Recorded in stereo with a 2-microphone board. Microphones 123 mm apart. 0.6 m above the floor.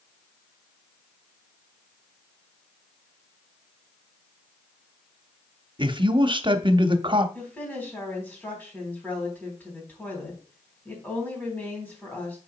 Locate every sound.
5.8 s a man speaking: 40° right (ahead or behind), 0.9 m
7.3 s a woman speaking: 15° left (ahead or behind), 3.5 m